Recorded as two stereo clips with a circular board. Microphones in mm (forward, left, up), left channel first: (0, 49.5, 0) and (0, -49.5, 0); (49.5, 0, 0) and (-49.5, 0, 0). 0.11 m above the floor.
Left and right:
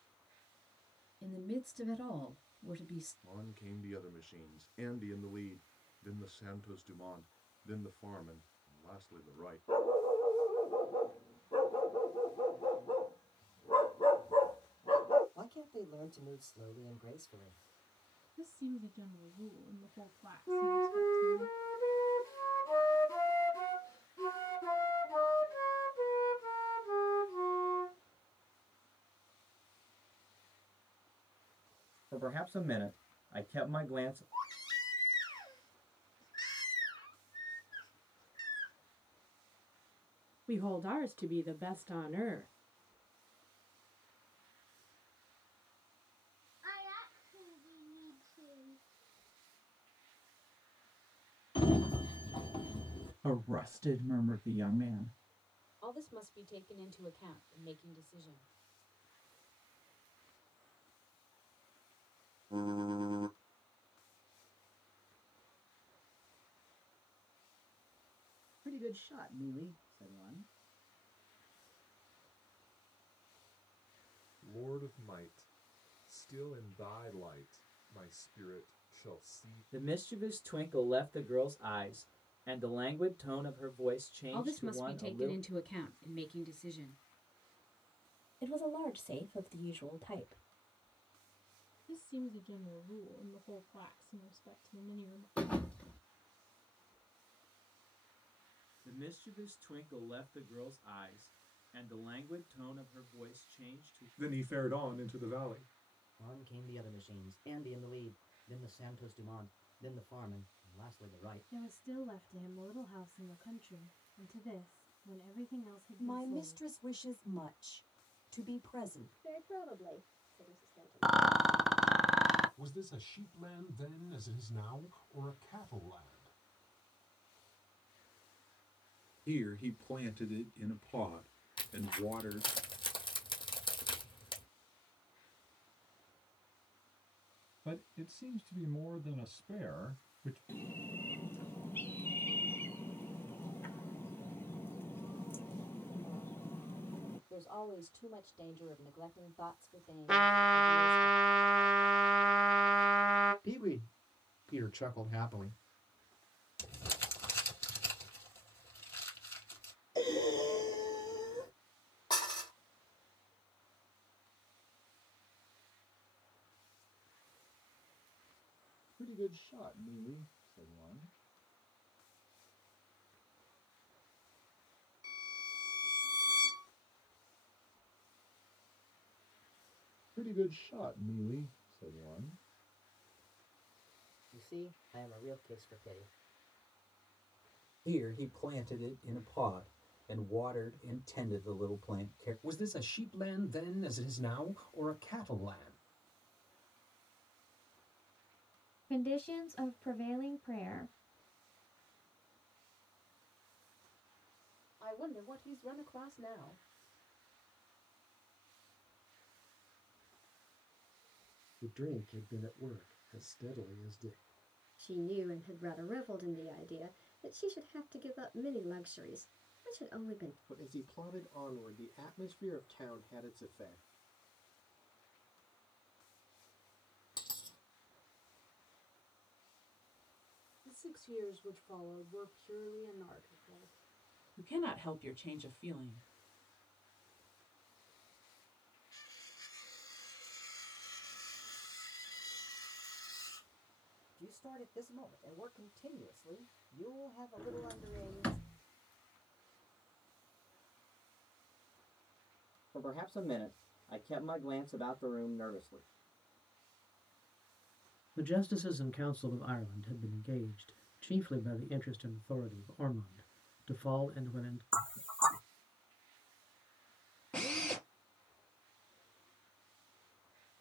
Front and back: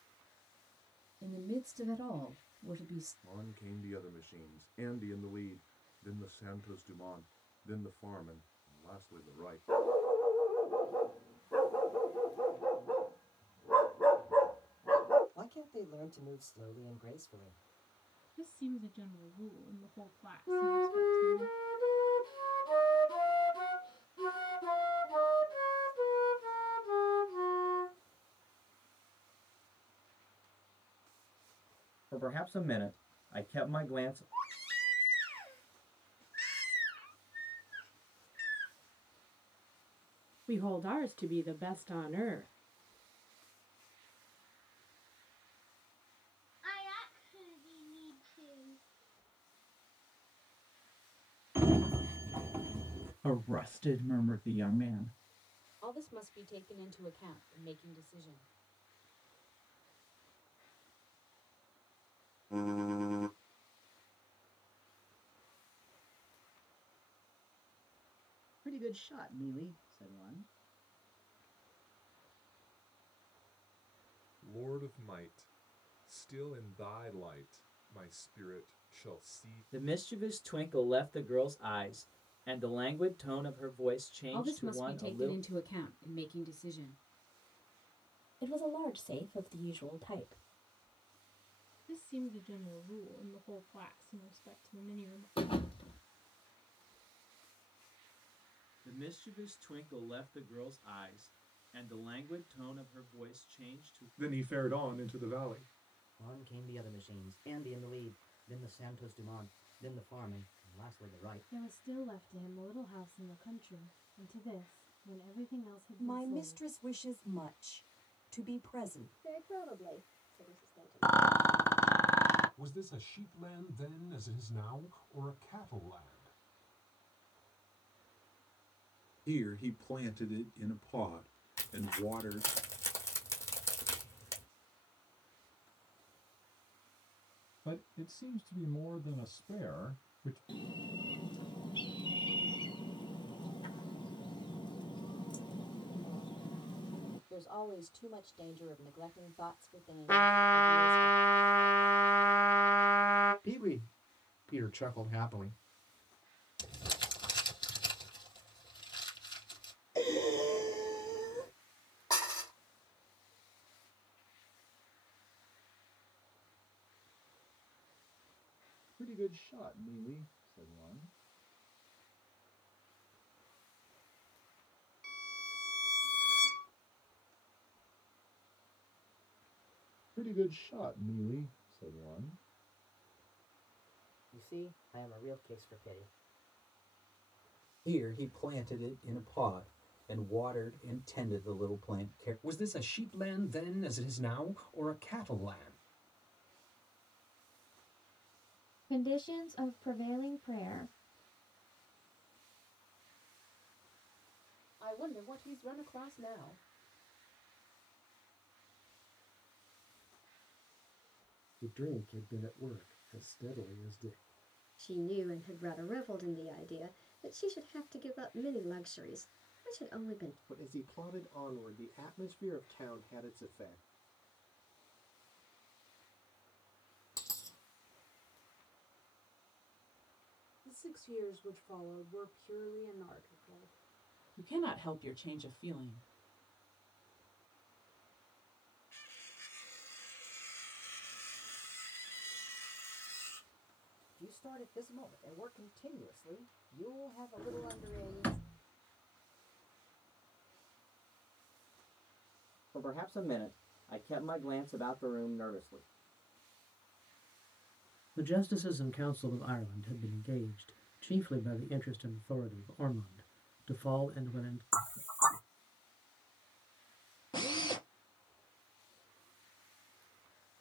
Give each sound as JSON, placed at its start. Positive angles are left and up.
{"t": 1.2, "sound": "a woman speaking", "azimuth_deg": 175, "distance_m": 1.7}
{"t": 3.2, "sound": "a man speaking", "azimuth_deg": 10, "distance_m": 1.2}
{"t": 9.7, "sound": "a dog barking", "azimuth_deg": 75, "distance_m": 1.6}
{"t": 15.3, "sound": "a man speaking", "azimuth_deg": 50, "distance_m": 3.5}
{"t": 18.4, "sound": "a woman speaking", "azimuth_deg": -75, "distance_m": 1.8}
{"t": 20.5, "sound": "a flute", "azimuth_deg": 35, "distance_m": 1.5}
{"t": 32.1, "sound": "a man speaking", "azimuth_deg": -45, "distance_m": 1.6}
{"t": 34.3, "sound": "a baby crying", "azimuth_deg": 60, "distance_m": 1.8}
{"t": 40.5, "sound": "a woman speaking", "azimuth_deg": -135, "distance_m": 1.2}
{"t": 46.6, "sound": "a child speaking", "azimuth_deg": -80, "distance_m": 0.8}
{"t": 51.5, "sound": "a sliding door", "azimuth_deg": 115, "distance_m": 0.7}
{"t": 53.2, "sound": "a woman speaking", "azimuth_deg": -65, "distance_m": 1.6}
{"t": 55.8, "sound": "a woman speaking", "azimuth_deg": 45, "distance_m": 3.0}
{"t": 62.5, "sound": "typing on a keyboard", "azimuth_deg": -95, "distance_m": 0.6}
{"t": 68.7, "sound": "a man speaking", "azimuth_deg": -110, "distance_m": 1.1}
{"t": 74.4, "sound": "a man speaking", "azimuth_deg": 90, "distance_m": 1.4}
{"t": 79.7, "sound": "a man speaking", "azimuth_deg": -85, "distance_m": 1.5}
{"t": 84.3, "sound": "a woman speaking", "azimuth_deg": 10, "distance_m": 2.0}
{"t": 88.4, "sound": "a woman speaking", "azimuth_deg": 30, "distance_m": 2.5}
{"t": 91.9, "sound": "a woman speaking", "azimuth_deg": 70, "distance_m": 2.0}
{"t": 95.4, "sound": "a thud", "azimuth_deg": 15, "distance_m": 0.8}
{"t": 98.8, "sound": "a man speaking", "azimuth_deg": -115, "distance_m": 1.4}
{"t": 104.2, "sound": "a man speaking", "azimuth_deg": -125, "distance_m": 1.4}
{"t": 106.2, "sound": "a man speaking", "azimuth_deg": 50, "distance_m": 2.0}
{"t": 111.5, "sound": "a woman speaking", "azimuth_deg": 25, "distance_m": 2.5}
{"t": 116.0, "sound": "a woman speaking", "azimuth_deg": 50, "distance_m": 2.5}
{"t": 119.2, "sound": "a woman speaking", "azimuth_deg": 45, "distance_m": 2.5}
{"t": 121.0, "sound": "a rattle", "azimuth_deg": -10, "distance_m": 0.6}
{"t": 122.6, "sound": "a man speaking", "azimuth_deg": 55, "distance_m": 3.5}
{"t": 129.3, "sound": "a man speaking", "azimuth_deg": 35, "distance_m": 1.8}
{"t": 131.6, "sound": "a crack", "azimuth_deg": 60, "distance_m": 1.6}
{"t": 137.7, "sound": "a man speaking", "azimuth_deg": -5, "distance_m": 1.6}
{"t": 140.5, "sound": "a bird", "azimuth_deg": 25, "distance_m": 0.6}
{"t": 147.3, "sound": "a woman speaking", "azimuth_deg": 35, "distance_m": 3.5}
{"t": 150.1, "sound": "a trumpet", "azimuth_deg": -15, "distance_m": 1.4}
{"t": 153.4, "sound": "a man speaking", "azimuth_deg": 50, "distance_m": 2.0}
{"t": 156.6, "sound": "crumpling", "azimuth_deg": 30, "distance_m": 3.5}
{"t": 159.9, "sound": "breathing", "azimuth_deg": 50, "distance_m": 1.7}
{"t": 162.1, "sound": "dishes clattering", "azimuth_deg": 55, "distance_m": 3.5}
{"t": 169.0, "sound": "a man speaking", "azimuth_deg": 60, "distance_m": 3.0}
{"t": 175.0, "sound": "a violin", "azimuth_deg": -90, "distance_m": 2.0}
{"t": 180.2, "sound": "a man speaking", "azimuth_deg": 45, "distance_m": 2.5}
{"t": 184.3, "sound": "a man speaking", "azimuth_deg": 55, "distance_m": 3.5}
{"t": 187.8, "sound": "a man speaking", "azimuth_deg": 45, "distance_m": 3.5}
{"t": 192.4, "sound": "a man speaking", "azimuth_deg": 55, "distance_m": 2.5}
{"t": 198.9, "sound": "a woman speaking", "azimuth_deg": 25, "distance_m": 2.5}
{"t": 204.8, "sound": "a woman speaking", "azimuth_deg": 35, "distance_m": 3.0}
{"t": 211.6, "sound": "a man speaking", "azimuth_deg": -20, "distance_m": 1.1}
{"t": 214.8, "sound": "a woman speaking", "azimuth_deg": -60, "distance_m": 1.1}
{"t": 220.5, "sound": "a man speaking", "azimuth_deg": 60, "distance_m": 3.0}
{"t": 227.2, "sound": "a dropped coin", "azimuth_deg": 55, "distance_m": 1.8}
{"t": 230.7, "sound": "a woman speaking", "azimuth_deg": 55, "distance_m": 3.5}
{"t": 234.4, "sound": "a woman speaking", "azimuth_deg": 30, "distance_m": 2.5}
{"t": 238.9, "sound": "cutlery clinking", "azimuth_deg": 55, "distance_m": 1.0}
{"t": 244.2, "sound": "a man speaking", "azimuth_deg": 30, "distance_m": 2.5}
{"t": 247.4, "sound": "a sliding door", "azimuth_deg": 40, "distance_m": 1.2}
{"t": 252.7, "sound": "a man speaking", "azimuth_deg": 60, "distance_m": 3.0}
{"t": 258.2, "sound": "a man speaking", "azimuth_deg": 35, "distance_m": 1.2}
{"t": 264.7, "sound": "knocking", "azimuth_deg": 20, "distance_m": 1.0}
{"t": 267.3, "sound": "a drill", "azimuth_deg": 20, "distance_m": 2.5}